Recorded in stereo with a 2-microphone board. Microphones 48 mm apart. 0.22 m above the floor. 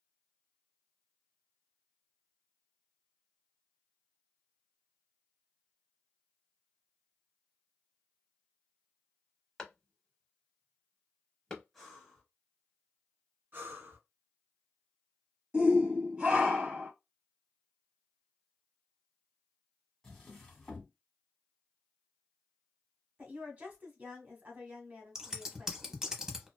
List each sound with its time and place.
9.6 s a clap: 15° left (ahead or behind), 0.7 m
11.7 s breathing: centre (ahead or behind), 1.0 m
13.5 s breathing: 45° right (ahead or behind), 1.0 m
15.5 s a shout: 25° right (ahead or behind), 1.1 m
20.0 s a drawer: 5° left (ahead or behind), 1.2 m
23.2 s a woman speaking: 35° right (ahead or behind), 1.3 m
25.1 s scissors: 10° right (ahead or behind), 0.7 m